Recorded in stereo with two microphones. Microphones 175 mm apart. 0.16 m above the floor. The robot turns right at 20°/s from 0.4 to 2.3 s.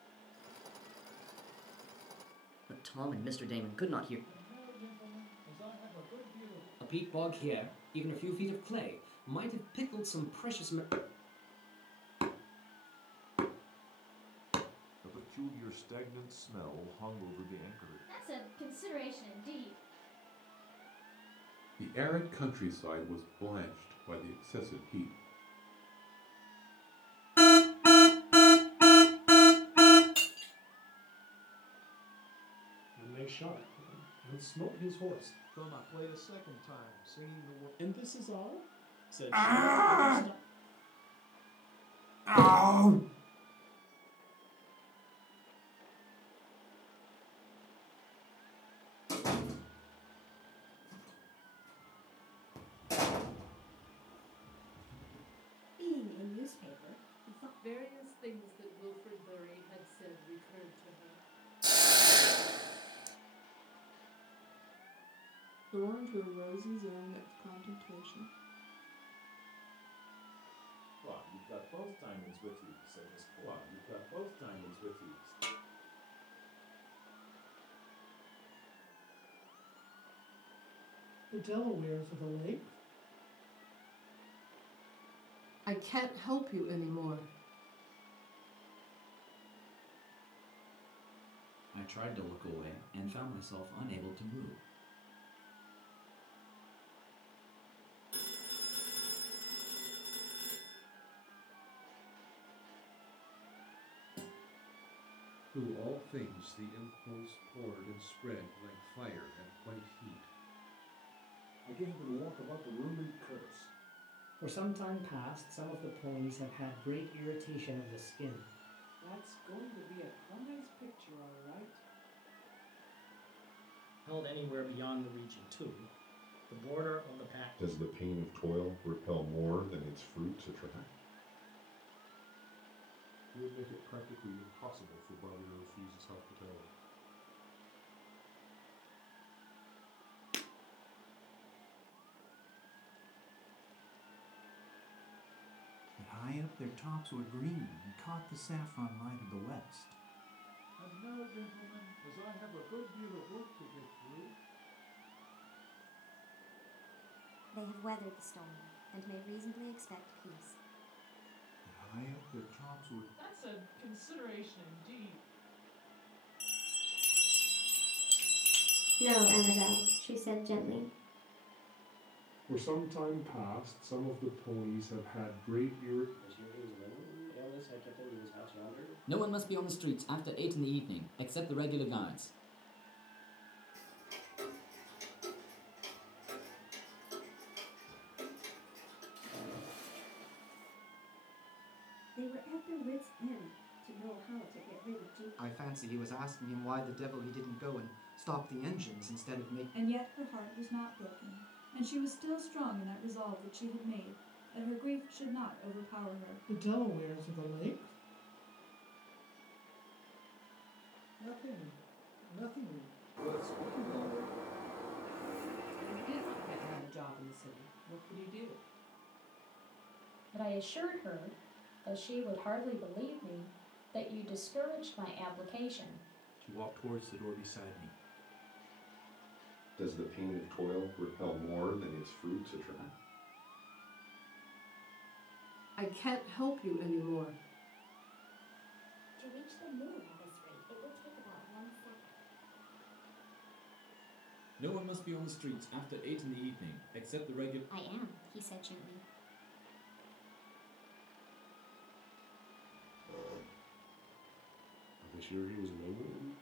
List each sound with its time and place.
2.7 s a man speaking: centre (ahead or behind), 1.5 m
4.3 s a man speaking: 30° right (ahead or behind), 5 m
6.8 s a man speaking: 40° left (ahead or behind), 1.5 m
10.9 s chopping: 35° right (ahead or behind), 1.2 m
15.0 s a man speaking: 20° right (ahead or behind), 1.3 m
18.1 s a woman speaking: 5° left (ahead or behind), 3 m
21.8 s a man speaking: 20° right (ahead or behind), 2.5 m
27.4 s an alarm: 15° left (ahead or behind), 1.7 m
30.1 s breaking glass: 35° right (ahead or behind), 4.5 m
33.0 s a man speaking: 10° left (ahead or behind), 3.5 m
35.6 s a man speaking: 25° left (ahead or behind), 1.1 m
37.8 s a man speaking: 50° left (ahead or behind), 1.6 m
39.3 s a shout: 15° right (ahead or behind), 1.1 m
42.4 s a thud: 80° right, 1.5 m
49.1 s a door slam: 20° left (ahead or behind), 3 m
55.8 s a woman speaking: 45° right (ahead or behind), 3.5 m
57.6 s a woman speaking: centre (ahead or behind), 3 m
61.6 s a hiss: 25° right (ahead or behind), 0.5 m
65.7 s a woman speaking: 35° right (ahead or behind), 1.8 m
71.0 s a man speaking: 30° right (ahead or behind), 4 m
73.4 s a man speaking: 30° right (ahead or behind), 3.5 m
75.4 s a snare drum: 30° right (ahead or behind), 3.5 m
81.3 s a woman speaking: 50° right (ahead or behind), 4 m
85.7 s a woman speaking: 20° right (ahead or behind), 1.3 m
91.7 s a man speaking: 40° right (ahead or behind), 2 m
98.1 s a phone ringing: 10° right (ahead or behind), 4.5 m
104.2 s a guitar: 30° right (ahead or behind), 1.7 m
105.5 s a man speaking: 5° right (ahead or behind), 2.5 m
111.6 s a man speaking: 10° right (ahead or behind), 3 m
114.4 s a man speaking: 40° right (ahead or behind), 2.5 m
119.0 s a woman speaking: 45° right (ahead or behind), 4 m
124.1 s a man speaking: 25° right (ahead or behind), 1.8 m
127.6 s a man speaking: 35° right (ahead or behind), 3 m
133.3 s a man speaking: 30° right (ahead or behind), 1.5 m
140.3 s breaking glass: 40° left (ahead or behind), 1.5 m
146.0 s a man speaking: centre (ahead or behind), 1.0 m
150.8 s a man speaking: 25° right (ahead or behind), 1.6 m
157.5 s a woman speaking: 15° left (ahead or behind), 1.0 m
161.7 s a man speaking: 15° left (ahead or behind), 1.5 m
163.2 s a woman speaking: 5° right (ahead or behind), 5 m
166.4 s a bell: 35° left (ahead or behind), 1.5 m
169.0 s a woman speaking: 40° right (ahead or behind), 2.5 m
172.5 s a man speaking: 10° right (ahead or behind), 3.5 m
176.1 s a man speaking: 35° left (ahead or behind), 3.5 m
179.1 s a man speaking: 30° left (ahead or behind), 1.2 m
183.7 s ticking: 15° right (ahead or behind), 2.5 m
189.2 s a splash: 45° right (ahead or behind), 5 m
192.2 s a woman speaking: 15° left (ahead or behind), 3.5 m
195.4 s a man speaking: 5° right (ahead or behind), 1.5 m
199.7 s a woman speaking: 40° right (ahead or behind), 1.6 m
206.5 s a woman speaking: 40° left (ahead or behind), 1.9 m
211.2 s a man speaking: 35° left (ahead or behind), 3.5 m
213.2 s a bird: 15° right (ahead or behind), 1.8 m
215.8 s a woman speaking: 5° left (ahead or behind), 3 m
220.3 s a woman speaking: centre (ahead or behind), 4.5 m
226.4 s a man speaking: 10° left (ahead or behind), 1.3 m
229.8 s a man speaking: 10° right (ahead or behind), 4.5 m
235.8 s a woman speaking: 15° left (ahead or behind), 1.8 m
239.2 s a woman speaking: 30° left (ahead or behind), 4 m
244.6 s a man speaking: 55° right (ahead or behind), 2.0 m
247.7 s a woman speaking: 35° left (ahead or behind), 1.2 m
252.6 s a squeak: 35° right (ahead or behind), 4 m
255.0 s a man speaking: 35° right (ahead or behind), 1.2 m